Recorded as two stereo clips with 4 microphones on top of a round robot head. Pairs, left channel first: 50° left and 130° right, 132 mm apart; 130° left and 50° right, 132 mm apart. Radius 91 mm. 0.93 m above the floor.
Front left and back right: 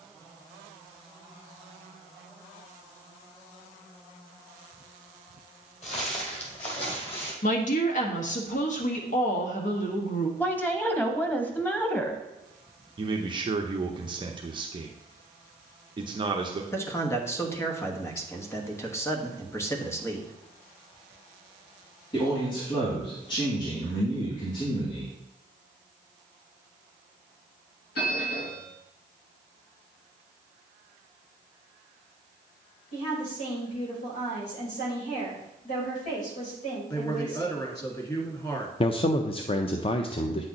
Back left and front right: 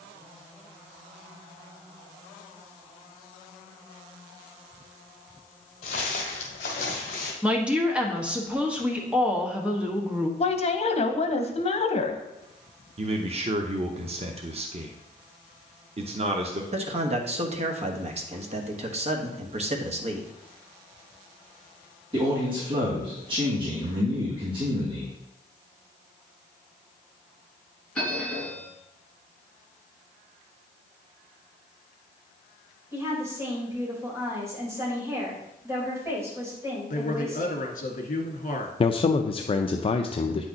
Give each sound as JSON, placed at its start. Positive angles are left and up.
{"t": 5.8, "sound": "footsteps", "azimuth_deg": 90, "distance_m": 1.7}
{"t": 7.4, "sound": "a woman speaking", "azimuth_deg": 30, "distance_m": 1.4}
{"t": 10.4, "sound": "a woman speaking", "azimuth_deg": 125, "distance_m": 1.1}
{"t": 13.0, "sound": "a man speaking", "azimuth_deg": -80, "distance_m": 0.8}
{"t": 16.7, "sound": "a man speaking", "azimuth_deg": -15, "distance_m": 1.3}
{"t": 22.1, "sound": "a man speaking", "azimuth_deg": 0, "distance_m": 2.5}
{"t": 27.9, "sound": "a bell", "azimuth_deg": 45, "distance_m": 4.5}
{"t": 32.9, "sound": "a woman speaking", "azimuth_deg": 20, "distance_m": 3.5}
{"t": 36.9, "sound": "a man speaking", "azimuth_deg": 115, "distance_m": 1.7}
{"t": 38.8, "sound": "a man speaking", "azimuth_deg": 90, "distance_m": 0.5}